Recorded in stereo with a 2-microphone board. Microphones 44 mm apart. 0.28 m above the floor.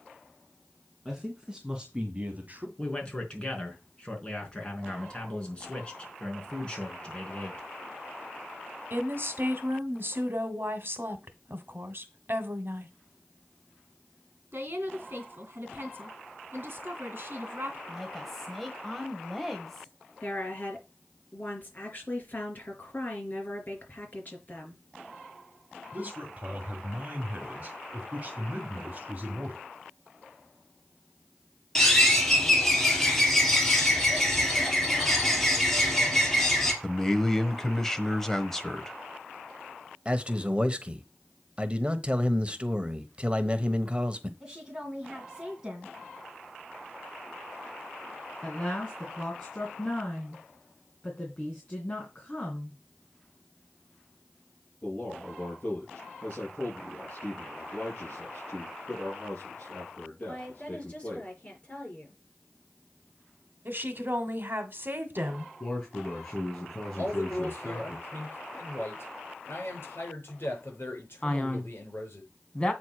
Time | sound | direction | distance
1.1 | a man speaking | 5° right (ahead or behind) | 3 m
2.8 | a man speaking | 25° left (ahead or behind) | 4 m
8.9 | a woman speaking | 55° right (ahead or behind) | 1.6 m
14.5 | a woman speaking | 50° right (ahead or behind) | 2.5 m
17.9 | a woman speaking | 5° left (ahead or behind) | 1.3 m
20.2 | a woman speaking | 40° left (ahead or behind) | 4 m
25.9 | a man speaking | 30° right (ahead or behind) | 2 m
31.8 | a bird | 10° left (ahead or behind) | 3.5 m
36.8 | a man speaking | 10° left (ahead or behind) | 1.3 m
40.0 | a man speaking | 25° right (ahead or behind) | 1.0 m
44.4 | a woman speaking | 10° right (ahead or behind) | 2.5 m
48.4 | a woman speaking | 30° left (ahead or behind) | 3 m
54.8 | a man speaking | 35° left (ahead or behind) | 5.5 m
60.2 | a woman speaking | 25° left (ahead or behind) | 5.5 m
63.6 | a woman speaking | 50° right (ahead or behind) | 1.6 m
65.6 | a man speaking | 30° left (ahead or behind) | 3.5 m
67.0 | a man speaking | 55° left (ahead or behind) | 5.5 m
71.2 | a man speaking | 25° left (ahead or behind) | 2 m